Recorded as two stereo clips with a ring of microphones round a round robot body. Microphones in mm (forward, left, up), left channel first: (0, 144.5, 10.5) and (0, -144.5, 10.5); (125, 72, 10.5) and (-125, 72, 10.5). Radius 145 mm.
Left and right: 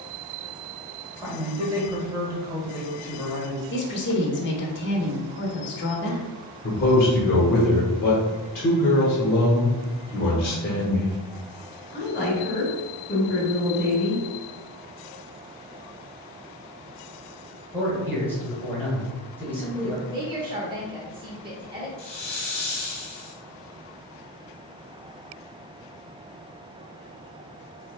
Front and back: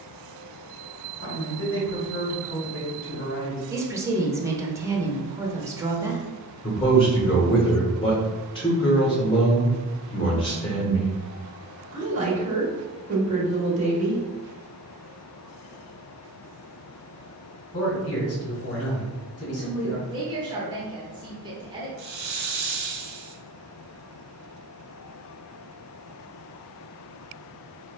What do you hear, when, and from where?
1.2 s a man speaking: 15° right, 1.3 m
3.7 s a woman speaking: 110° left, 0.9 m
6.6 s a man speaking: 55° left, 1.0 m
11.9 s a woman speaking: 130° left, 1.6 m
17.7 s a man speaking: 10° right, 1.4 m
20.1 s a woman speaking: 140° right, 0.8 m
22.0 s a hiss: 140° left, 1.6 m